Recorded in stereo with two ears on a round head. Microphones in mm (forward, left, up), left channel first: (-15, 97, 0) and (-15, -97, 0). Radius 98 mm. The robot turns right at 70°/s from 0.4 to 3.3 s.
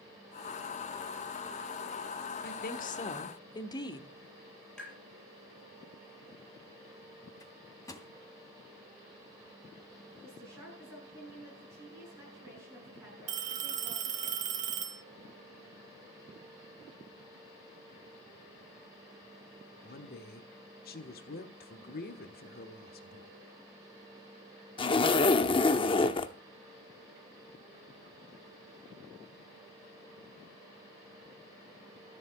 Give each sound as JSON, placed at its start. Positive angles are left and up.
{"t": 2.4, "sound": "a woman speaking", "azimuth_deg": 90, "distance_m": 1.6}
{"t": 4.8, "sound": "tapping", "side_deg": 5, "distance_m": 6.0}
{"t": 7.4, "sound": "a microwave", "side_deg": 15, "distance_m": 2.5}
{"t": 10.2, "sound": "a woman speaking", "side_deg": -15, "distance_m": 7.0}
{"t": 13.3, "sound": "a phone ringing", "side_deg": -35, "distance_m": 1.4}
{"t": 19.8, "sound": "a woman speaking", "side_deg": 45, "distance_m": 1.4}
{"t": 24.8, "sound": "a zipper", "side_deg": 25, "distance_m": 0.8}